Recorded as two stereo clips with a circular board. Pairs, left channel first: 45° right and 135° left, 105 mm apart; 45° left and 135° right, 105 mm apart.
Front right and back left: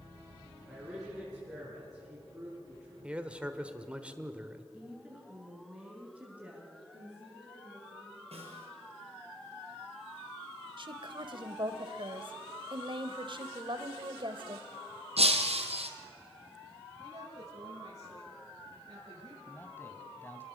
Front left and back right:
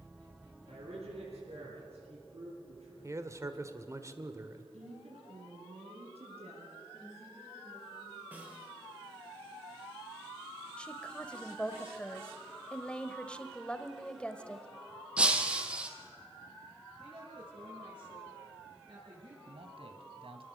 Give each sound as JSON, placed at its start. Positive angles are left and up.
{"t": 0.7, "sound": "a man speaking", "azimuth_deg": -135, "distance_m": 7.5}
{"t": 3.0, "sound": "a man speaking", "azimuth_deg": -155, "distance_m": 1.4}
{"t": 4.7, "sound": "a woman speaking", "azimuth_deg": -150, "distance_m": 6.5}
{"t": 6.9, "sound": "a woman speaking", "azimuth_deg": -45, "distance_m": 9.5}
{"t": 8.3, "sound": "a snare drum", "azimuth_deg": 155, "distance_m": 5.5}
{"t": 10.8, "sound": "a woman speaking", "azimuth_deg": 125, "distance_m": 1.5}
{"t": 15.2, "sound": "breaking glass", "azimuth_deg": 145, "distance_m": 1.7}
{"t": 17.0, "sound": "a woman speaking", "azimuth_deg": -175, "distance_m": 6.5}
{"t": 19.5, "sound": "a man speaking", "azimuth_deg": -115, "distance_m": 2.5}